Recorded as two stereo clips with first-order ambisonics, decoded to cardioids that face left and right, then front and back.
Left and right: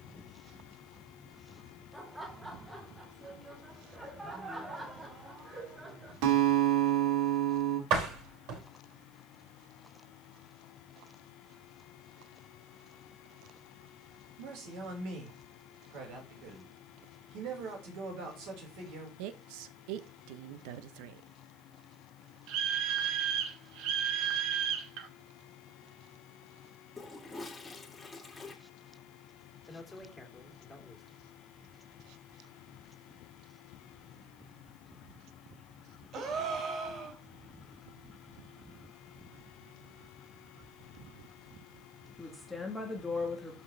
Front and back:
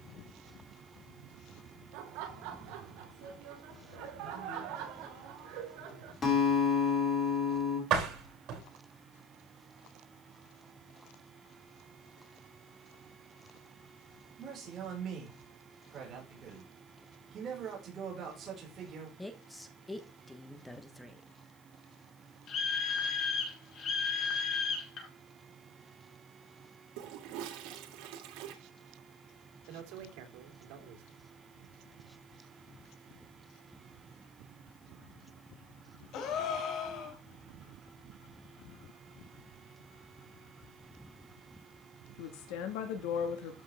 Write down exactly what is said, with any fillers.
Mercy on me, cried out the goody. He never ought to go about such a figure. It's eighteen thirty-three. The notes away carefully, don't lose them. She would stand by the door with her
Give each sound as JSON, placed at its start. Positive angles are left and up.
{"t": 1.9, "sound": "laughter", "azimuth_deg": -175, "distance_m": 3.0}
{"t": 6.2, "sound": "a guitar", "azimuth_deg": -70, "distance_m": 3.5}
{"t": 7.9, "sound": "a door slam", "azimuth_deg": -130, "distance_m": 7.5}
{"t": 14.4, "sound": "a man speaking", "azimuth_deg": -120, "distance_m": 5.0}
{"t": 19.2, "sound": "a woman speaking", "azimuth_deg": -85, "distance_m": 0.9}
{"t": 22.5, "sound": "a scream", "azimuth_deg": -55, "distance_m": 1.4}
{"t": 27.0, "sound": "a toilet flushing", "azimuth_deg": 170, "distance_m": 1.6}
{"t": 29.7, "sound": "a man speaking", "azimuth_deg": 175, "distance_m": 3.0}
{"t": 36.1, "sound": "a gasp", "azimuth_deg": -40, "distance_m": 1.8}
{"t": 42.2, "sound": "a woman speaking", "azimuth_deg": 5, "distance_m": 1.6}